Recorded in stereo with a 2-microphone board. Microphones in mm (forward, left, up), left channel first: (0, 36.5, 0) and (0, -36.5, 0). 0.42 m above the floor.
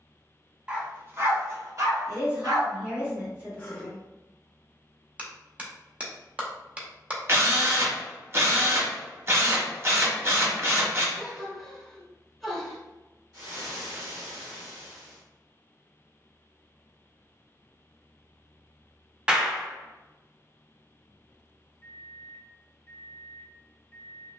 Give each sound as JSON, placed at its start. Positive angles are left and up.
{"t": 0.7, "sound": "a dog barking", "side_deg": -15, "distance_m": 0.7}
{"t": 2.1, "sound": "a woman speaking", "side_deg": -20, "distance_m": 1.0}
{"t": 3.6, "sound": "a gasp", "side_deg": 20, "distance_m": 0.8}
{"t": 5.2, "sound": "a clap", "side_deg": -20, "distance_m": 0.6}
{"t": 7.3, "sound": "a drill", "side_deg": -40, "distance_m": 0.6}
{"t": 11.2, "sound": "a gasp", "side_deg": 0, "distance_m": 0.7}
{"t": 13.3, "sound": "frying", "side_deg": -65, "distance_m": 1.7}
{"t": 19.3, "sound": "a clap", "side_deg": -15, "distance_m": 0.5}
{"t": 21.8, "sound": "a microwave", "side_deg": 25, "distance_m": 0.9}